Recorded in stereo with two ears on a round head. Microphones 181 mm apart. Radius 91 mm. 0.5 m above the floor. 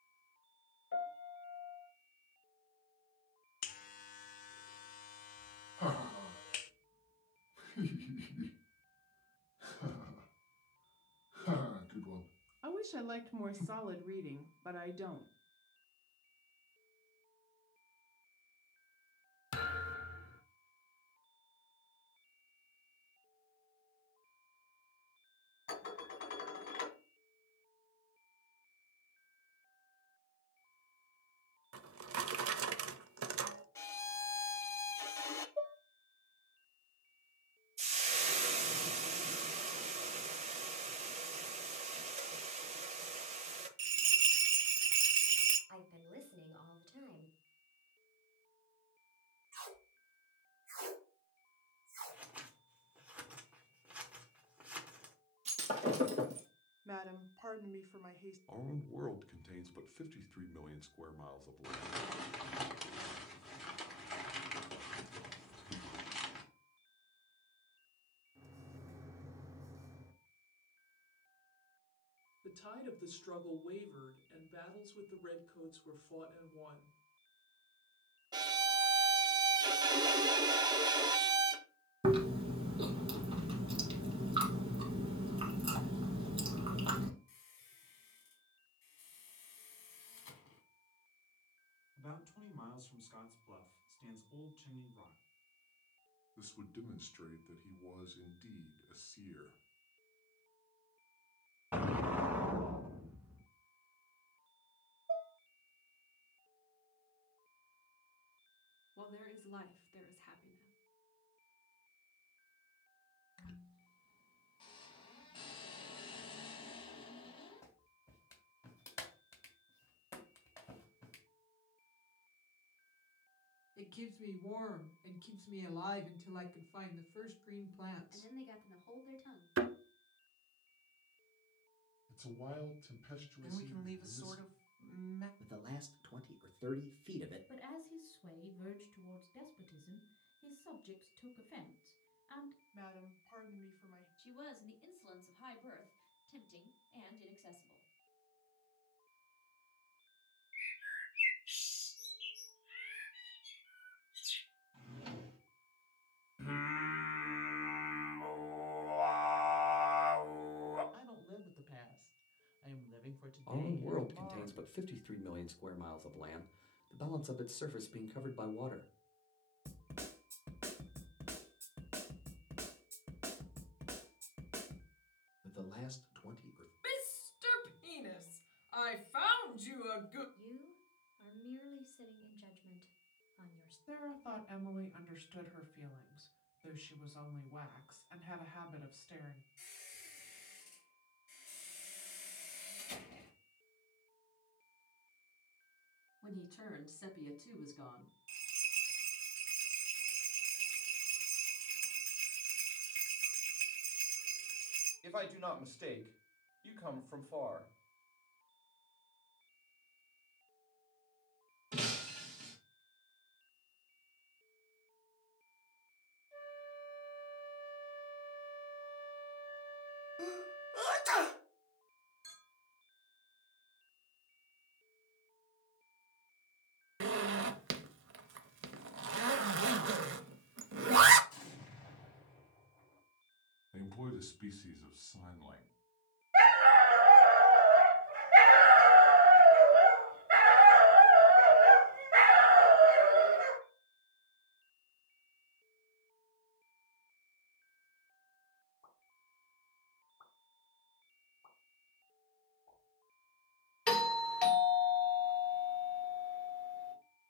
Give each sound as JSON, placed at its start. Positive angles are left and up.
{"t": 0.9, "sound": "a piano", "side_deg": 55, "distance_m": 2.5}
{"t": 3.6, "sound": "a buzzer", "side_deg": 40, "distance_m": 0.6}
{"t": 5.8, "sound": "laughter", "side_deg": 35, "distance_m": 3.0}
{"t": 12.6, "sound": "a woman speaking", "side_deg": -15, "distance_m": 0.8}
{"t": 19.5, "sound": "a thud", "side_deg": 65, "distance_m": 1.5}
{"t": 25.7, "sound": "dishes clattering", "side_deg": 55, "distance_m": 3.0}
{"t": 31.7, "sound": "a drawer", "side_deg": -80, "distance_m": 0.6}
{"t": 33.8, "sound": "a violin", "side_deg": 15, "distance_m": 0.5}
{"t": 35.6, "sound": "dishes clattering", "side_deg": -10, "distance_m": 1.3}
{"t": 37.8, "sound": "frying", "side_deg": -30, "distance_m": 1.0}
{"t": 43.8, "sound": "a bell", "side_deg": -65, "distance_m": 0.9}
{"t": 45.7, "sound": "a woman speaking", "side_deg": -50, "distance_m": 2.5}
{"t": 49.5, "sound": "tape being pulled", "side_deg": -45, "distance_m": 2.5}
{"t": 52.1, "sound": "scissors", "side_deg": -5, "distance_m": 1.1}
{"t": 55.5, "sound": "breaking glass", "side_deg": -35, "distance_m": 1.8}
{"t": 56.9, "sound": "a woman speaking", "side_deg": -15, "distance_m": 0.7}
{"t": 58.5, "sound": "a man speaking", "side_deg": 0, "distance_m": 1.2}
{"t": 61.6, "sound": "crumpling", "side_deg": 0, "distance_m": 1.6}
{"t": 68.3, "sound": "a microwave", "side_deg": -15, "distance_m": 0.7}
{"t": 72.4, "sound": "a woman speaking", "side_deg": 25, "distance_m": 5.0}
{"t": 78.3, "sound": "a violin", "side_deg": -20, "distance_m": 0.7}
{"t": 82.0, "sound": "chewing", "side_deg": -25, "distance_m": 1.4}
{"t": 87.3, "sound": "a squeak", "side_deg": 70, "distance_m": 2.0}
{"t": 92.0, "sound": "a man speaking", "side_deg": 30, "distance_m": 5.0}
{"t": 96.4, "sound": "a man speaking", "side_deg": 10, "distance_m": 1.3}
{"t": 101.7, "sound": "an explosion", "side_deg": -10, "distance_m": 1.1}
{"t": 105.1, "sound": "dishes clattering", "side_deg": -55, "distance_m": 2.5}
{"t": 109.0, "sound": "a woman speaking", "side_deg": 35, "distance_m": 1.2}
{"t": 113.4, "sound": "a squeak", "side_deg": 25, "distance_m": 1.3}
{"t": 117.6, "sound": "a clap", "side_deg": 15, "distance_m": 2.5}
{"t": 123.8, "sound": "a woman speaking", "side_deg": 15, "distance_m": 1.9}
{"t": 128.1, "sound": "a woman speaking", "side_deg": 45, "distance_m": 3.5}
{"t": 129.6, "sound": "a thud", "side_deg": -75, "distance_m": 1.2}
{"t": 132.1, "sound": "a man speaking", "side_deg": 15, "distance_m": 3.0}
{"t": 133.4, "sound": "a woman speaking", "side_deg": 25, "distance_m": 3.0}
{"t": 135.4, "sound": "a man speaking", "side_deg": -25, "distance_m": 1.0}
{"t": 137.5, "sound": "a woman speaking", "side_deg": 10, "distance_m": 3.0}
{"t": 142.7, "sound": "a woman speaking", "side_deg": 20, "distance_m": 3.5}
{"t": 144.2, "sound": "a woman speaking", "side_deg": 30, "distance_m": 3.5}
{"t": 150.5, "sound": "a bird", "side_deg": 30, "distance_m": 3.0}
{"t": 154.7, "sound": "a drawer", "side_deg": -30, "distance_m": 1.7}
{"t": 156.4, "sound": "singing", "side_deg": 15, "distance_m": 3.0}
{"t": 160.9, "sound": "a woman speaking", "side_deg": -5, "distance_m": 1.9}
{"t": 163.5, "sound": "a man speaking", "side_deg": 25, "distance_m": 1.3}
{"t": 169.7, "sound": "a snare drum", "side_deg": -15, "distance_m": 1.0}
{"t": 175.4, "sound": "a man speaking", "side_deg": 25, "distance_m": 1.9}
{"t": 176.8, "sound": "a shout", "side_deg": 45, "distance_m": 1.4}
{"t": 180.3, "sound": "a woman speaking", "side_deg": 50, "distance_m": 1.5}
{"t": 183.9, "sound": "a woman speaking", "side_deg": 30, "distance_m": 3.0}
{"t": 189.6, "sound": "a squeak", "side_deg": 45, "distance_m": 4.5}
{"t": 196.2, "sound": "a woman speaking", "side_deg": 20, "distance_m": 4.5}
{"t": 198.3, "sound": "a bell", "side_deg": -65, "distance_m": 1.3}
{"t": 205.0, "sound": "a man speaking", "side_deg": -15, "distance_m": 2.5}
{"t": 211.7, "sound": "breaking glass", "side_deg": -35, "distance_m": 1.9}
{"t": 216.3, "sound": "a flute", "side_deg": -5, "distance_m": 1.5}
{"t": 220.2, "sound": "a sneeze", "side_deg": -5, "distance_m": 1.4}
{"t": 222.2, "sound": "a clink", "side_deg": -15, "distance_m": 2.5}
{"t": 227.0, "sound": "a zipper", "side_deg": -65, "distance_m": 0.7}
{"t": 231.3, "sound": "an explosion", "side_deg": 25, "distance_m": 4.5}
{"t": 233.7, "sound": "a man speaking", "side_deg": 20, "distance_m": 4.0}
{"t": 236.3, "sound": "a dog barking", "side_deg": -45, "distance_m": 1.0}
{"t": 248.8, "sound": "a pop", "side_deg": 30, "distance_m": 5.0}
{"t": 253.9, "sound": "a doorbell", "side_deg": 5, "distance_m": 2.0}